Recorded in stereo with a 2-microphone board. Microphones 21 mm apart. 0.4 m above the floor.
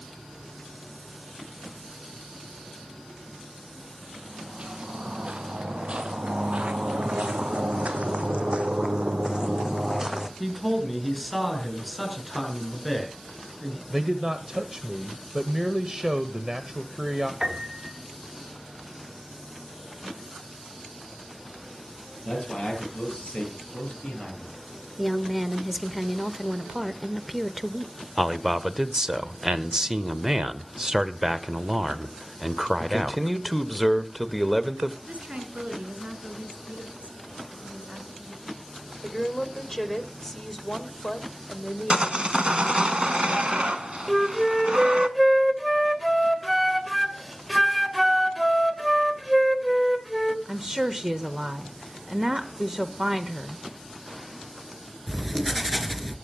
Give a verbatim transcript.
He told me he saw him such a time in the bay. They did not touch me, but merely showed the natural curiosity. That's why I propose to stay close behind him. The young man and his companion often went apart and appeared to weep. Ali Baba did so, and seeing a man, started back in alarm and cried out. Continued to observe till the eleventh of... This tranquility was not the least beautiful. The groom of the gibbet seized one foot and then the other. I'm sure she is alive, and that we shall find her.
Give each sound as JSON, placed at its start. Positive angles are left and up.
{"t": 4.2, "sound": "footsteps", "side_deg": -50, "distance_m": 4.0}
{"t": 10.4, "sound": "a man speaking", "side_deg": -5, "distance_m": 6.0}
{"t": 13.9, "sound": "a man speaking", "side_deg": -35, "distance_m": 1.4}
{"t": 17.4, "sound": "a piano", "side_deg": -40, "distance_m": 2.5}
{"t": 22.2, "sound": "a man speaking", "side_deg": 70, "distance_m": 9.5}
{"t": 25.0, "sound": "a woman speaking", "side_deg": -15, "distance_m": 1.2}
{"t": 28.2, "sound": "a man speaking", "side_deg": -30, "distance_m": 1.0}
{"t": 32.8, "sound": "a man speaking", "side_deg": -5, "distance_m": 1.3}
{"t": 35.0, "sound": "a woman speaking", "side_deg": -65, "distance_m": 5.5}
{"t": 39.0, "sound": "a woman speaking", "side_deg": 25, "distance_m": 1.9}
{"t": 41.9, "sound": "sawing", "side_deg": -55, "distance_m": 0.8}
{"t": 44.1, "sound": "a flute", "side_deg": 0, "distance_m": 1.7}
{"t": 50.5, "sound": "a woman speaking", "side_deg": -35, "distance_m": 1.1}
{"t": 55.1, "sound": "writing", "side_deg": -15, "distance_m": 3.0}